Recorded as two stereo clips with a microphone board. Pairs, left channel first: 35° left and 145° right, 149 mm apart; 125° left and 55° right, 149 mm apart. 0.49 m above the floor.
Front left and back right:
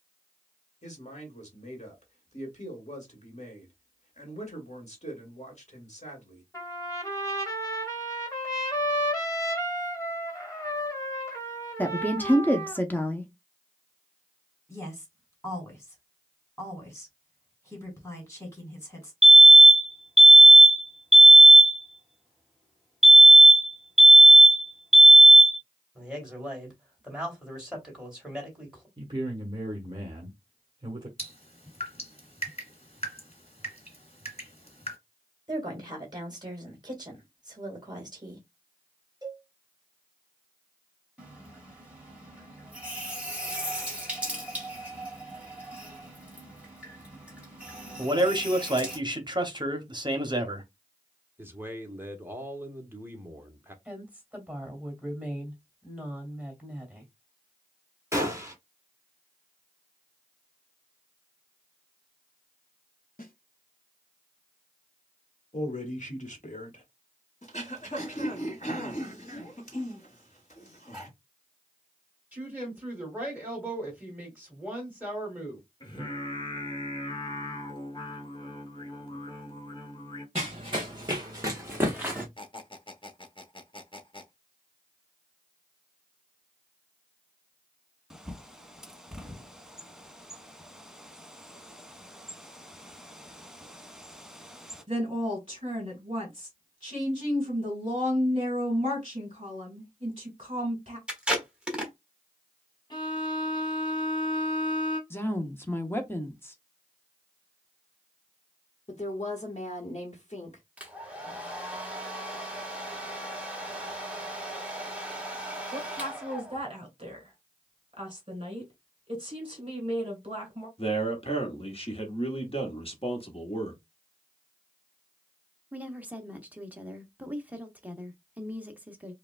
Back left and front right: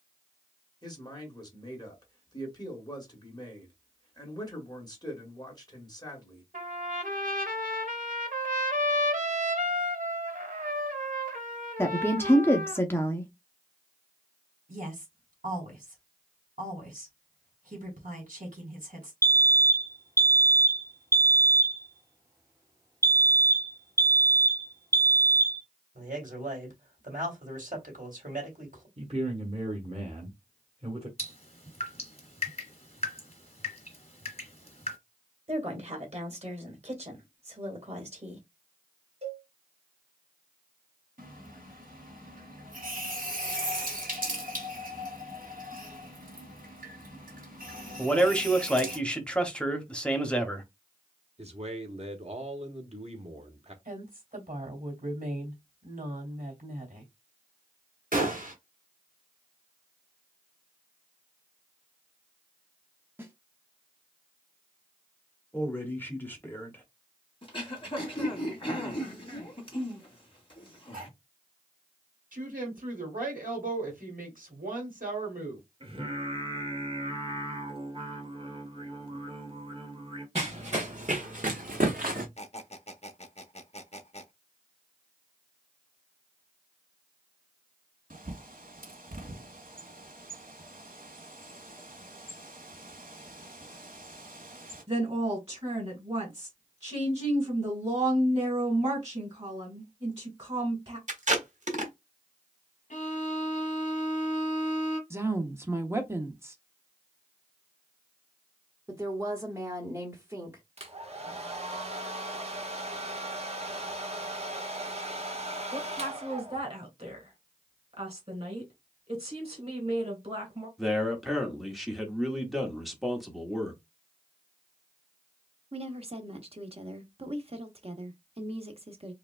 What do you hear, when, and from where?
0.8 s a man speaking: 65° left, 1.8 m
6.5 s a trumpet: 35° right, 1.4 m
11.8 s a woman speaking: 85° left, 0.7 m
14.7 s a woman speaking: 45° right, 1.9 m
19.2 s a fire alarm: 60° right, 1.9 m
25.9 s a man speaking: 60° right, 2.5 m
29.0 s a man speaking: 90° right, 1.2 m
31.2 s dripping: 80° left, 2 m
35.5 s a woman speaking: 90° right, 1.9 m
39.2 s a cowbell: 90° right, 0.9 m
41.2 s a running tap: 65° right, 1.9 m
48.0 s a man speaking: 160° right, 1.0 m
51.4 s a man speaking: 75° right, 1.1 m
53.9 s a woman speaking: 65° right, 2.5 m
58.1 s a gunshot: 75° right, 2 m
63.2 s a snare drum: 20° left, 1.1 m
65.5 s a man speaking: 50° left, 1.4 m
67.4 s throat clearing: 70° left, 1.7 m
70.9 s cutlery clinking: 60° right, 1.9 m
72.3 s a woman speaking: 65° right, 2.5 m
75.8 s singing: 15° right, 1.4 m
80.3 s running footsteps: 100° right, 1.8 m; by 82.3 s 65° right, 1.8 m
82.4 s a squeak: 85° left, 0.8 m
88.1 s a bird: 60° right, 0.8 m
94.9 s a woman speaking: 100° right, 2 m
101.1 s tape being pulled: 65° right, 1.4 m
102.9 s a violin: 95° left, 1.0 m
105.1 s a woman speaking: 15° right, 0.8 m
108.9 s a woman speaking: 15° left, 1.2 m
110.8 s a hair dryer: 70° right, 1.1 m
115.7 s a woman speaking: 100° right, 2.5 m
120.8 s a man speaking: 35° left, 1.3 m
125.7 s a woman speaking: 70° right, 0.9 m